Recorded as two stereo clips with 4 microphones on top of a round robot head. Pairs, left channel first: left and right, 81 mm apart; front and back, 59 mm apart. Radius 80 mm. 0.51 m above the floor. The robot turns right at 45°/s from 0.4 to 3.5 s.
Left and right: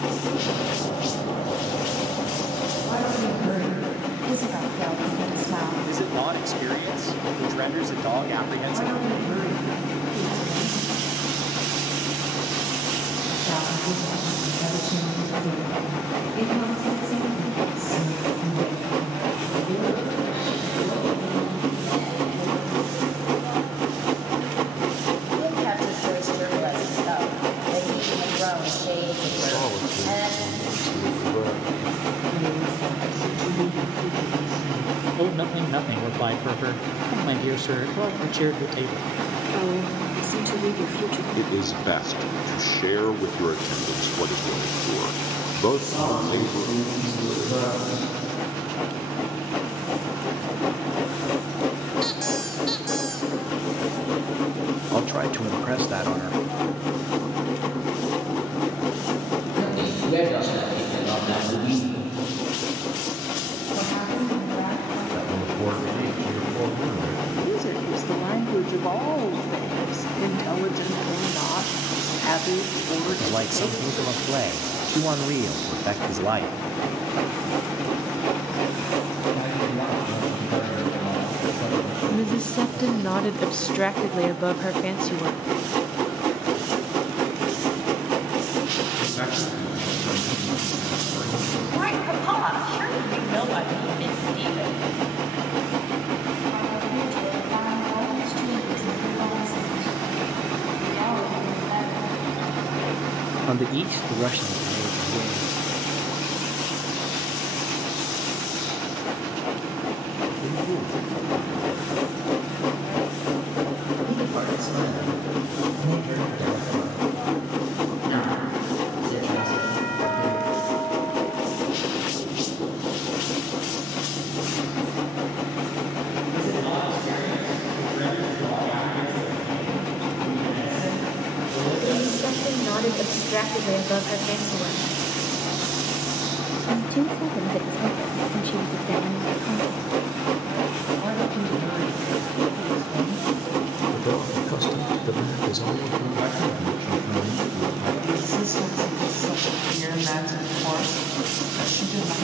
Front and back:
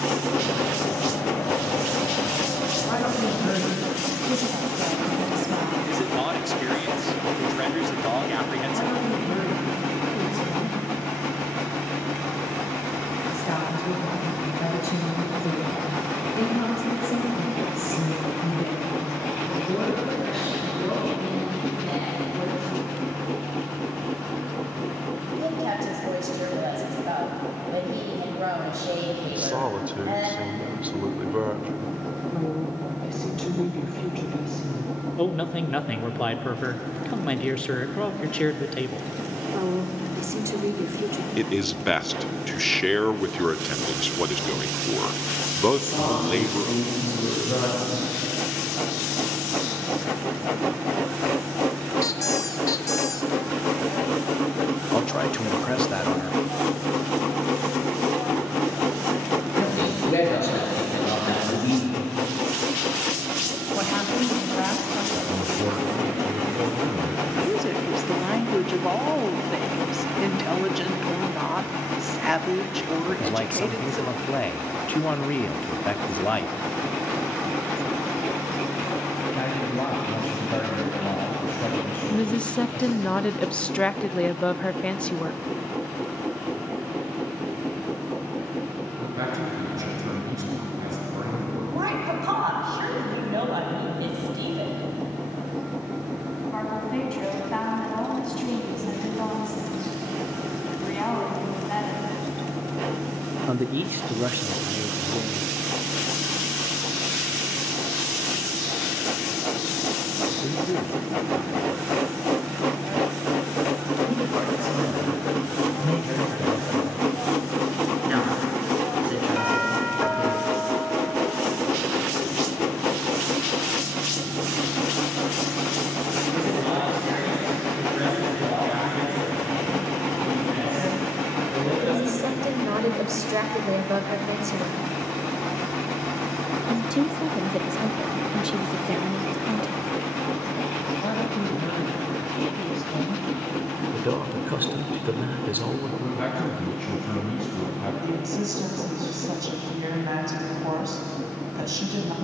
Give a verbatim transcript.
Is it not experience which renders a dog apprehensive? Solitude, absolutely right. Oh, nothing, nothing, replied Furfur. Oh, my dear sir, draw a chair to the table. Oh, I seem to read your future. It is best to share with your attendants what is going forward, both in labor. I'll try to impress that honor. Where does that picture of that movie? What happened in that? Music is the language of all things, intelligent or not, savage or educated. Like some hazel of clay, too unreal to affect his life. Missus Sefton nodded abstractedly above her fancy work. Great papa, surely you know I mean Miss Stephen. Our future found all its changes and devices. We are in the better. On the east, the Russians made the way. Abstractedly above her fancy work. In two seconds it was open, and she was examining its contents. Why don't you marry her? Please, honey. A dog accustomed to the map is always going back to the beach and turning into a puppy. The existence of such a mere man's forest that she did not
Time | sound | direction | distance
2.9 | a woman speaking | 45° left | 7 m
4.3 | a woman speaking | 160° right | 4 m
5.9 | a man speaking | 90° right | 1.4 m
8.7 | a woman speaking | 30° right | 4.5 m
13.3 | a woman speaking | 35° left | 10 m
19.5 | a woman speaking | 80° left | 7 m
25.4 | a woman speaking | 145° right | 3 m
29.3 | a man speaking | 115° left | 1.5 m
32.3 | a woman speaking | 80° right | 1.6 m
35.2 | a man speaking | 70° right | 1.2 m
39.5 | a woman speaking | 150° right | 1.7 m
41.4 | a man speaking | 85° left | 1.0 m
45.7 | a man speaking | 50° left | 9.5 m
52.0 | a squeak | 5° left | 1.1 m
54.9 | a man speaking | 50° right | 1.2 m
59.6 | a man speaking | 45° left | 9.5 m
63.8 | a woman speaking | 80° left | 4 m
65.1 | a man speaking | 155° right | 3.5 m
67.3 | a woman speaking | 95° left | 1.6 m
73.1 | a man speaking | 55° right | 0.9 m
79.3 | a man speaking | 50° left | 3.5 m
82.1 | a woman speaking | 35° left | 0.7 m
89.0 | a man speaking | 160° left | 7.5 m
91.7 | a woman speaking | 175° left | 4.5 m
96.5 | a woman speaking | 80° right | 5 m
103.5 | a man speaking | 150° right | 1.0 m
110.4 | a man speaking | 40° left | 1.8 m
114.1 | a man speaking | 110° right | 3.5 m
118.0 | a man speaking | 115° left | 9 m
119.4 | a doorbell | 100° left | 5 m
126.3 | a man speaking | 115° left | 6.5 m
131.8 | a woman speaking | 150° left | 2.5 m
136.7 | a woman speaking | 125° left | 1.0 m
141.0 | a woman speaking | 25° right | 3.5 m
143.9 | a man speaking | 125° left | 1.9 m
146.0 | a man speaking | 85° right | 4.5 m
148.0 | a woman speaking | 150° right | 3.5 m